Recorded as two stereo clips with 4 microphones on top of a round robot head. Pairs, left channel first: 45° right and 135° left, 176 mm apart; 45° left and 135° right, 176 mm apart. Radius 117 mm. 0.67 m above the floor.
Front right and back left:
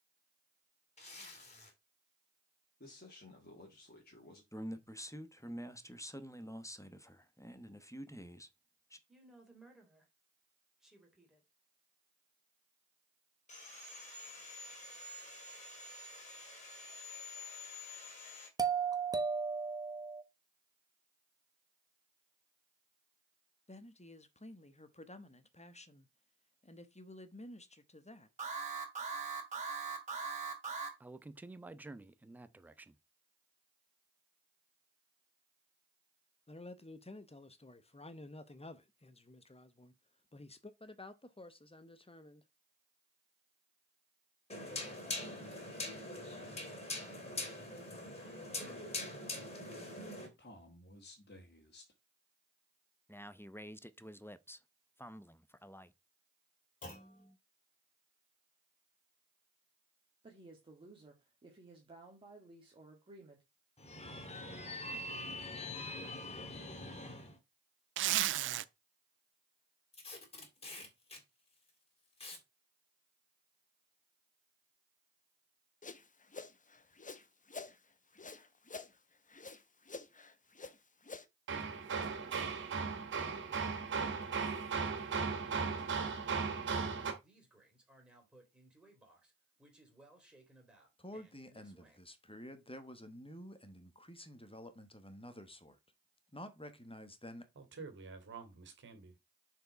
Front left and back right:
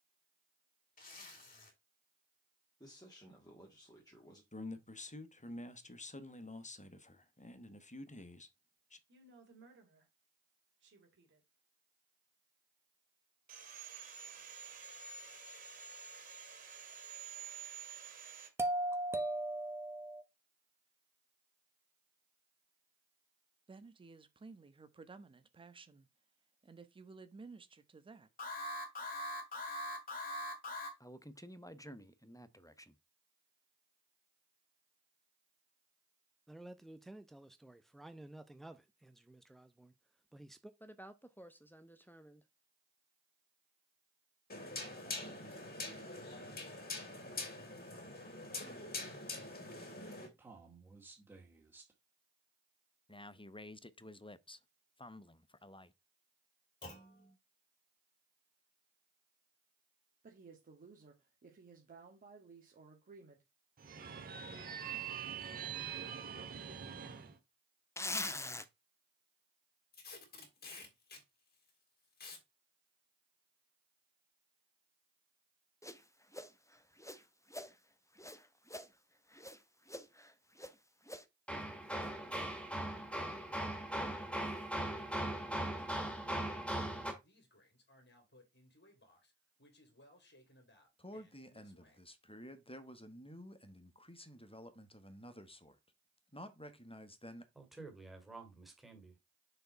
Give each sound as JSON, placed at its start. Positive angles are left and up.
{"t": 1.0, "sound": "a zipper", "azimuth_deg": 5, "distance_m": 3.0}
{"t": 2.8, "sound": "a man speaking", "azimuth_deg": -25, "distance_m": 1.8}
{"t": 4.5, "sound": "a man speaking", "azimuth_deg": 20, "distance_m": 1.0}
{"t": 9.1, "sound": "a woman speaking", "azimuth_deg": -135, "distance_m": 3.0}
{"t": 13.5, "sound": "sawing", "azimuth_deg": -95, "distance_m": 3.0}
{"t": 18.6, "sound": "a doorbell", "azimuth_deg": 165, "distance_m": 1.2}
{"t": 23.7, "sound": "a woman speaking", "azimuth_deg": -85, "distance_m": 1.1}
{"t": 28.4, "sound": "an alarm", "azimuth_deg": 85, "distance_m": 2.5}
{"t": 31.0, "sound": "a man speaking", "azimuth_deg": 70, "distance_m": 0.8}
{"t": 36.5, "sound": "a man speaking", "azimuth_deg": -45, "distance_m": 0.7}
{"t": 40.8, "sound": "a woman speaking", "azimuth_deg": -25, "distance_m": 0.8}
{"t": 44.5, "sound": "knocking", "azimuth_deg": 10, "distance_m": 3.0}
{"t": 50.4, "sound": "a man speaking", "azimuth_deg": -60, "distance_m": 1.9}
{"t": 53.1, "sound": "a man speaking", "azimuth_deg": 20, "distance_m": 0.6}
{"t": 56.8, "sound": "a clunk", "azimuth_deg": 0, "distance_m": 3.0}
{"t": 60.2, "sound": "a woman speaking", "azimuth_deg": -165, "distance_m": 1.9}
{"t": 63.8, "sound": "a phone ringing", "azimuth_deg": -100, "distance_m": 1.4}
{"t": 68.0, "sound": "a zipper", "azimuth_deg": 120, "distance_m": 0.5}
{"t": 69.9, "sound": "tape being pulled", "azimuth_deg": 10, "distance_m": 3.0}
{"t": 75.8, "sound": "a whoosh", "azimuth_deg": -25, "distance_m": 0.8}
{"t": 81.5, "sound": "hammering", "azimuth_deg": 125, "distance_m": 1.8}
{"t": 87.2, "sound": "a man speaking", "azimuth_deg": 55, "distance_m": 3.0}
{"t": 91.0, "sound": "a man speaking", "azimuth_deg": 0, "distance_m": 1.3}
{"t": 97.5, "sound": "a man speaking", "azimuth_deg": 135, "distance_m": 2.0}